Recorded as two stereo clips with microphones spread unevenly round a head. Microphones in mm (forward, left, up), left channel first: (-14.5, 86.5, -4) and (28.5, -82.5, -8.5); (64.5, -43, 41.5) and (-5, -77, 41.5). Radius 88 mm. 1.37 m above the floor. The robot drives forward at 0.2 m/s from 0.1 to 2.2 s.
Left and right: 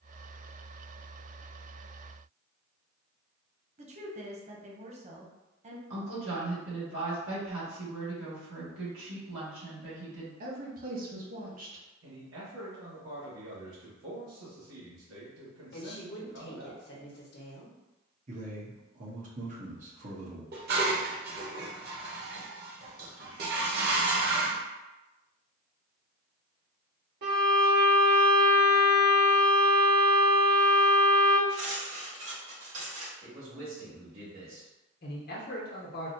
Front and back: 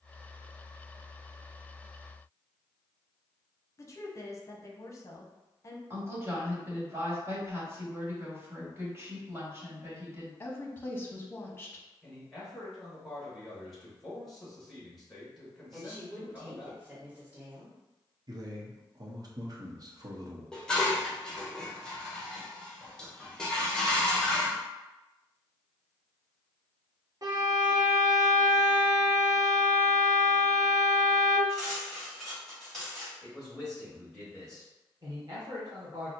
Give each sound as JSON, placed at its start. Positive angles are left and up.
{"t": 3.8, "sound": "a woman speaking", "azimuth_deg": -25, "distance_m": 0.7}
{"t": 5.9, "sound": "a woman speaking", "azimuth_deg": -95, "distance_m": 1.7}
{"t": 10.4, "sound": "a woman speaking", "azimuth_deg": -35, "distance_m": 0.9}
{"t": 12.0, "sound": "a man speaking", "azimuth_deg": -60, "distance_m": 1.3}
{"t": 15.7, "sound": "a woman speaking", "azimuth_deg": 135, "distance_m": 0.9}
{"t": 18.3, "sound": "a man speaking", "azimuth_deg": -120, "distance_m": 0.9}
{"t": 20.5, "sound": "dishes clattering", "azimuth_deg": -55, "distance_m": 0.8}
{"t": 27.2, "sound": "a violin", "azimuth_deg": -110, "distance_m": 1.0}
{"t": 31.5, "sound": "cutlery clinking", "azimuth_deg": -60, "distance_m": 1.9}
{"t": 33.2, "sound": "a man speaking", "azimuth_deg": -65, "distance_m": 1.7}
{"t": 35.0, "sound": "a man speaking", "azimuth_deg": 145, "distance_m": 0.9}